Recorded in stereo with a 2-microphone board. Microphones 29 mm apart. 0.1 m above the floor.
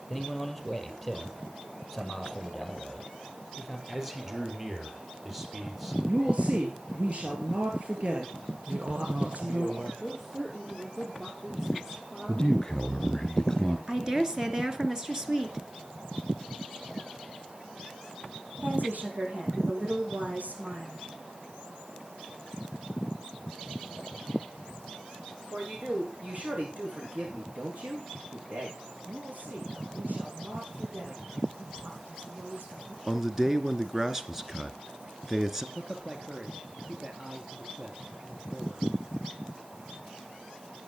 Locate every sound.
0.1 s a man speaking: centre (ahead or behind), 2.5 m
3.9 s a man speaking: 10° right (ahead or behind), 3.5 m
6.1 s a woman speaking: 45° right (ahead or behind), 2 m
8.7 s a man speaking: 55° right (ahead or behind), 3 m
10.0 s a woman speaking: 15° right (ahead or behind), 2.5 m
12.3 s a man speaking: 25° left (ahead or behind), 1.3 m
13.9 s a woman speaking: 20° right (ahead or behind), 1.7 m
18.6 s a woman speaking: 70° right (ahead or behind), 6 m
25.5 s a man speaking: 55° right (ahead or behind), 7 m
29.1 s a woman speaking: 75° right (ahead or behind), 4 m
33.1 s a man speaking: 15° right (ahead or behind), 1.1 m
35.8 s a man speaking: 25° right (ahead or behind), 1.5 m